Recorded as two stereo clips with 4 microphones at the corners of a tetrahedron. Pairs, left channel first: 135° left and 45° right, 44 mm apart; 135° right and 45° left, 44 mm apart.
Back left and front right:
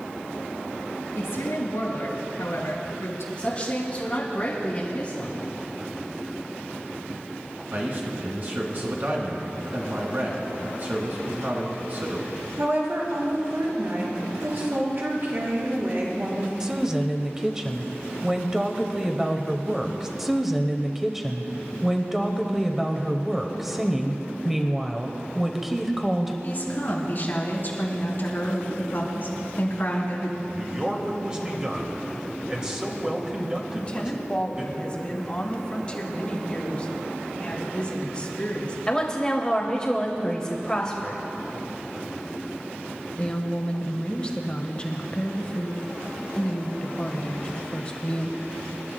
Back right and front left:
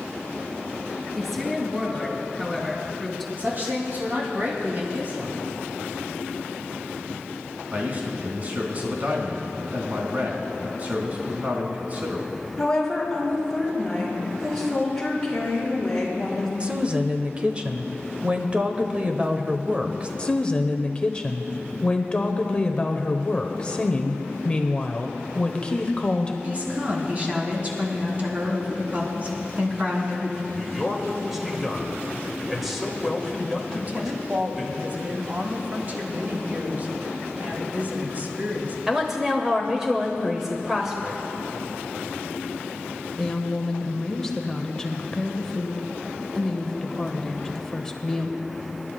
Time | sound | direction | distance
1.1 | a woman speaking | 135° left | 4 m
3.4 | a woman speaking | 80° left | 2.5 m
7.7 | a man speaking | 5° right | 2.5 m
12.6 | a woman speaking | 55° right | 4 m
16.6 | a woman speaking | 20° left | 0.9 m
20.2 | a woman speaking | 120° right | 0.9 m
26.4 | a woman speaking | 95° left | 3 m
30.4 | a man speaking | 35° right | 1.5 m
33.7 | a woman speaking | 80° left | 2 m
38.9 | a woman speaking | 105° left | 1.1 m
43.2 | a woman speaking | 160° left | 1.2 m